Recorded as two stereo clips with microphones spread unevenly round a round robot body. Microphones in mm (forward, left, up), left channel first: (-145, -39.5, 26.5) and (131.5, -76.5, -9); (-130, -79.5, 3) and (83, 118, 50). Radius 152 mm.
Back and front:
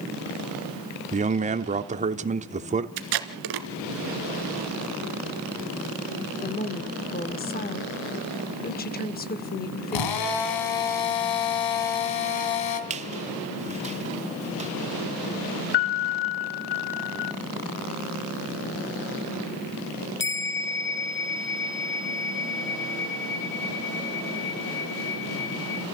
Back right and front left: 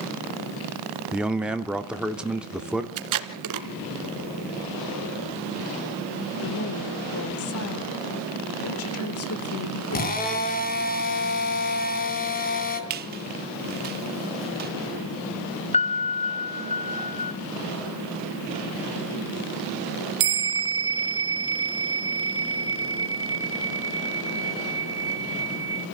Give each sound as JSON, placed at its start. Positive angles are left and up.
{"t": 1.1, "sound": "a man speaking", "azimuth_deg": -50, "distance_m": 0.8}
{"t": 3.0, "sound": "tape being pulled", "azimuth_deg": 10, "distance_m": 1.8}
{"t": 6.4, "sound": "a woman speaking", "azimuth_deg": -130, "distance_m": 1.9}
{"t": 9.9, "sound": "a drill", "azimuth_deg": 160, "distance_m": 3.0}
{"t": 12.9, "sound": "a squeak", "azimuth_deg": 0, "distance_m": 0.7}
{"t": 15.7, "sound": "a piano", "azimuth_deg": 155, "distance_m": 1.2}
{"t": 20.2, "sound": "a bell", "azimuth_deg": 90, "distance_m": 1.4}